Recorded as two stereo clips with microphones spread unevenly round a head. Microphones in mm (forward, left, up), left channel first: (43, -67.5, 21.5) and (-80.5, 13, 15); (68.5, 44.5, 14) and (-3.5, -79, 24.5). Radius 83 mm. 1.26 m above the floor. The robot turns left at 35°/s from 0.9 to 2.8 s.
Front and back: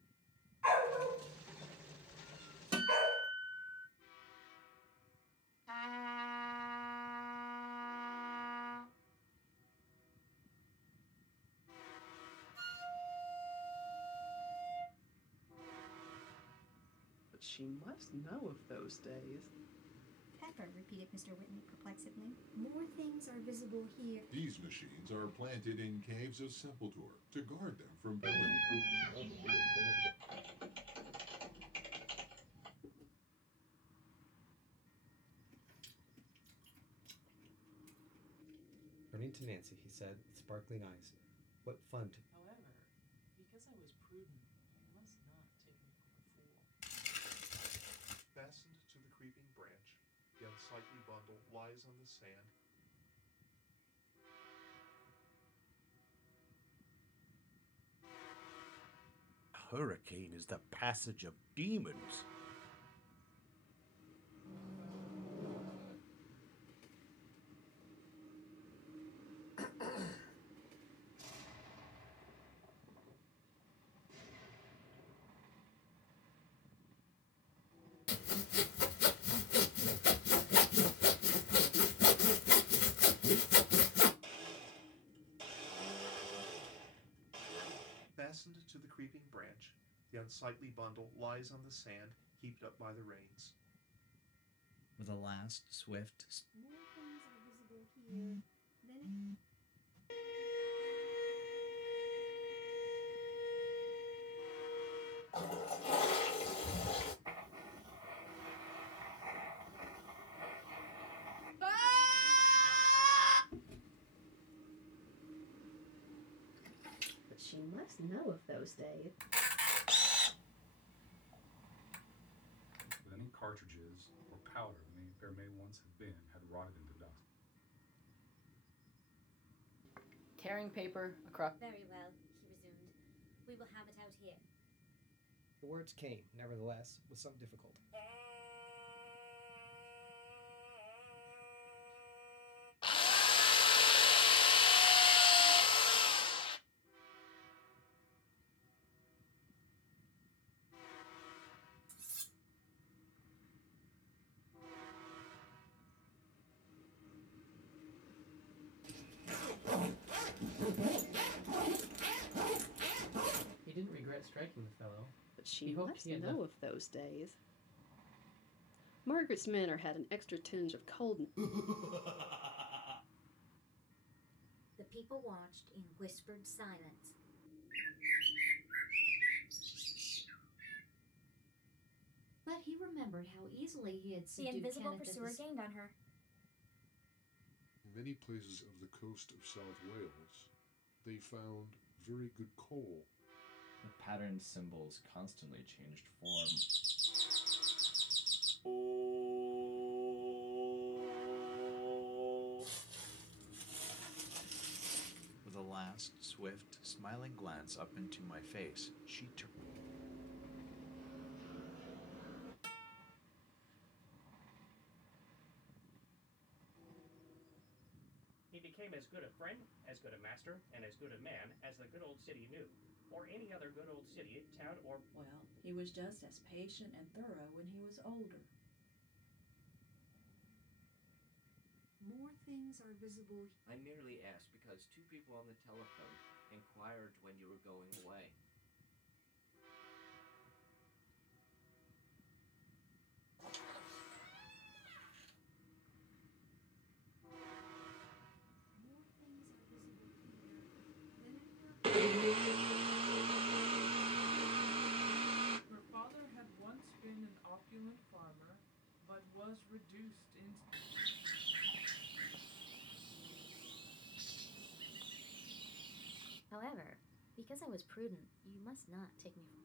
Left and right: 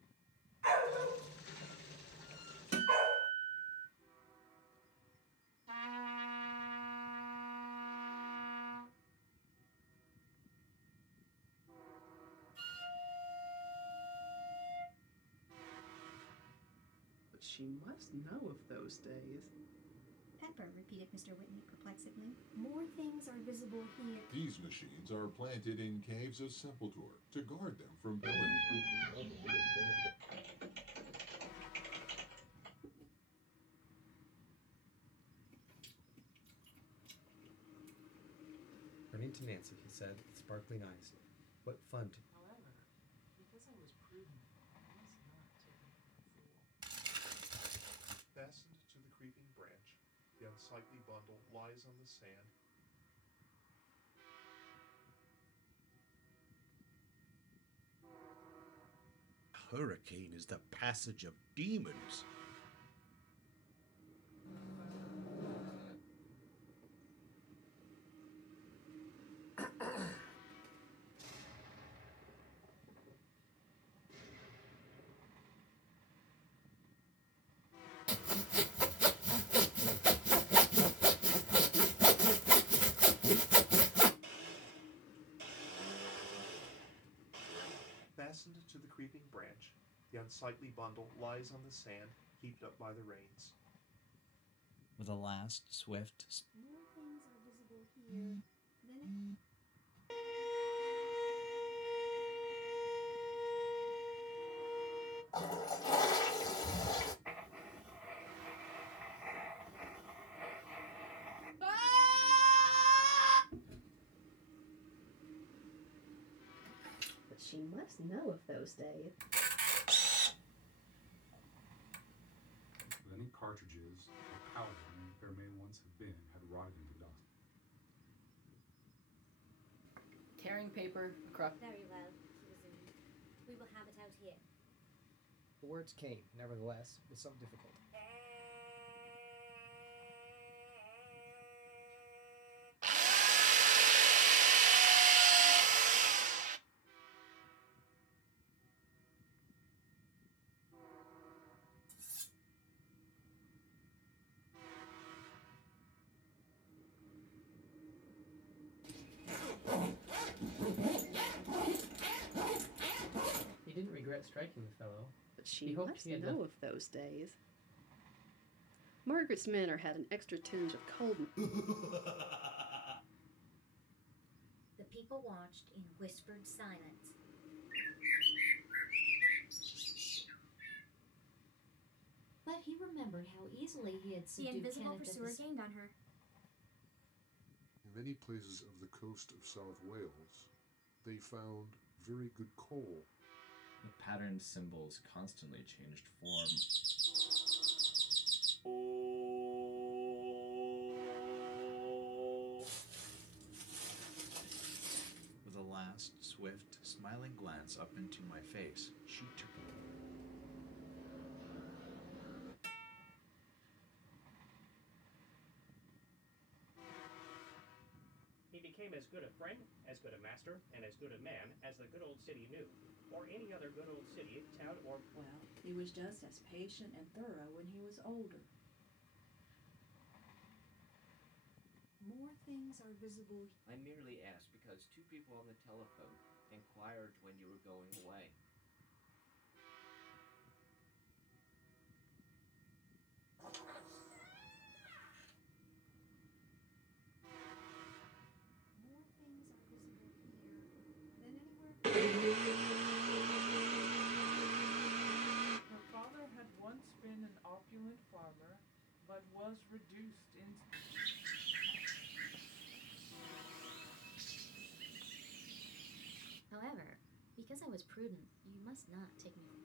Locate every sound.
0.6 s a dog barking: 130° right, 3 m; by 3.3 s 165° left, 3 m
2.7 s a guitar: 155° right, 3 m
5.7 s a trumpet: 115° right, 1.3 m
12.6 s a flute: 140° right, 3 m
17.3 s a woman speaking: 115° right, 1.2 m
20.4 s a woman speaking: 135° right, 2 m
22.6 s a woman speaking: 155° left, 1.3 m
24.3 s a man speaking: 115° left, 1.1 m
28.2 s a scream: 175° right, 1.1 m
30.2 s typing on a keyboard: 155° right, 2.0 m
32.8 s chewing: straight behind, 3 m
39.1 s a man speaking: 95° left, 0.9 m
42.3 s a woman speaking: 170° right, 3.5 m
46.8 s crumpling: 65° right, 1.0 m
48.4 s a man speaking: 165° right, 3 m
59.5 s a man speaking: 135° right, 0.6 m
64.5 s a microwave: 80° left, 1.0 m
69.6 s throat clearing: 15° right, 0.8 m
71.2 s an explosion: straight behind, 3 m
78.1 s sawing: 40° right, 0.9 m
84.2 s a blender: 160° right, 3 m
88.2 s a man speaking: 135° left, 1.6 m
95.0 s a man speaking: 5° left, 0.6 m
96.5 s a woman speaking: 175° left, 2 m
98.1 s a phone buzzing: 170° left, 2.5 m
100.1 s a violin: 30° right, 0.8 m
105.3 s a toilet flushing: straight ahead, 0.7 m
107.2 s writing: 175° left, 0.9 m
111.6 s a shout: straight behind, 1.1 m
113.5 s chewing: straight behind, 3.5 m
117.3 s a woman speaking: 175° left, 1.2 m
119.2 s a camera shutter: 130° right, 1.7 m
123.0 s a man speaking: 175° left, 3.5 m
129.8 s tearing paper: 130° right, 0.8 m
131.6 s a woman speaking: 155° left, 2 m
135.6 s a man speaking: 175° left, 0.9 m
137.9 s singing: 155° right, 1.9 m
142.8 s a drill: 90° right, 0.5 m
151.9 s cutlery clinking: 165° left, 2 m
158.8 s a zipper: straight behind, 1.1 m
163.7 s a man speaking: 160° left, 1.3 m
165.4 s a woman speaking: 85° right, 0.7 m
171.4 s laughter: 90° left, 1.4 m
174.8 s a woman speaking: 145° right, 3.5 m
177.7 s a bird: 110° left, 1.1 m
182.5 s a woman speaking: 115° left, 1.4 m
184.4 s a woman speaking: 135° right, 1.9 m
187.8 s a man speaking: 55° right, 0.8 m
193.8 s a man speaking: 90° left, 1.2 m
196.2 s a doorbell: 175° left, 2.5 m
198.7 s singing: straight behind, 2 m
202.6 s footsteps: 150° right, 2.5 m; by 205.3 s 175° left, 2 m
205.4 s a man speaking: 120° right, 1.0 m
209.6 s running footsteps: 130° left, 1.5 m; by 212.5 s straight behind, 2.5 m
212.6 s a guitar: 155° right, 1.2 m
218.5 s a man speaking: 165° right, 2.5 m
225.1 s a woman speaking: 175° left, 2.5 m
232.0 s a woman speaking: 115° left, 1.5 m
233.7 s a man speaking: straight behind, 2.0 m
237.9 s a clunk: 110° left, 0.6 m
243.4 s a squeak: 175° left, 0.8 m
248.7 s a woman speaking: 155° left, 2.5 m
251.8 s a blender: 165° right, 0.6 m
255.7 s a woman speaking: 165° left, 2 m
260.7 s a bird: 155° right, 0.6 m
266.5 s a woman speaking: 115° right, 1.0 m